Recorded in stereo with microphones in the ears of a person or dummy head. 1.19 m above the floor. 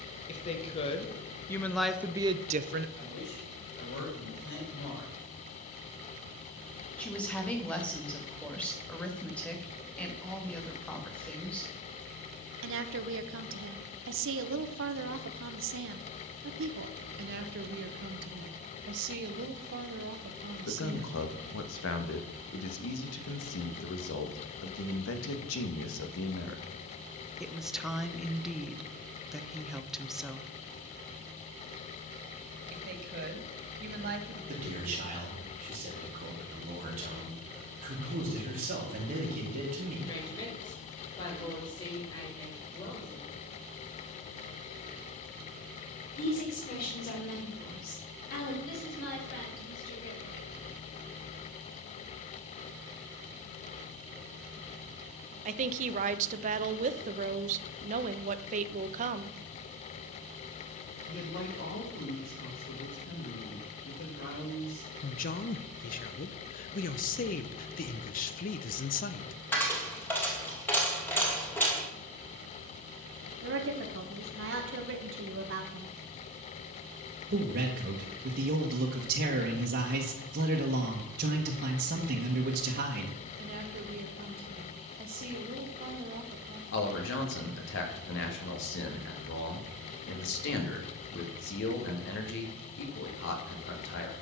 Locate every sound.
0.3 s a woman speaking: 40° left (ahead or behind), 1.5 m; by 2.9 s 50° right (ahead or behind), 0.8 m
3.0 s a man speaking: 70° left (ahead or behind), 5.5 m
7.0 s a woman speaking: 5° left (ahead or behind), 1.6 m
12.6 s a woman speaking: 65° right (ahead or behind), 0.9 m
17.2 s a woman speaking: 55° right (ahead or behind), 0.9 m
20.7 s a man speaking: 80° left, 1.5 m
27.4 s a woman speaking: centre (ahead or behind), 0.9 m
32.7 s a woman speaking: 55° right (ahead or behind), 1.8 m
34.5 s a man speaking: 45° right (ahead or behind), 3 m
40.1 s a woman speaking: 25° left (ahead or behind), 6 m
46.2 s a woman speaking: 50° left (ahead or behind), 3.5 m
48.6 s a woman speaking: 75° left (ahead or behind), 4.5 m
55.5 s a woman speaking: 40° right (ahead or behind), 0.7 m
61.1 s a man speaking: 55° left (ahead or behind), 1.8 m
65.0 s a man speaking: 50° left (ahead or behind), 0.8 m
69.5 s a dropped coin: 5° left (ahead or behind), 2.0 m
73.4 s a woman speaking: 60° right (ahead or behind), 1.2 m
77.3 s a man speaking: 50° right (ahead or behind), 1.3 m
83.4 s a woman speaking: 45° right (ahead or behind), 1.8 m
86.7 s a man speaking: 70° left (ahead or behind), 2 m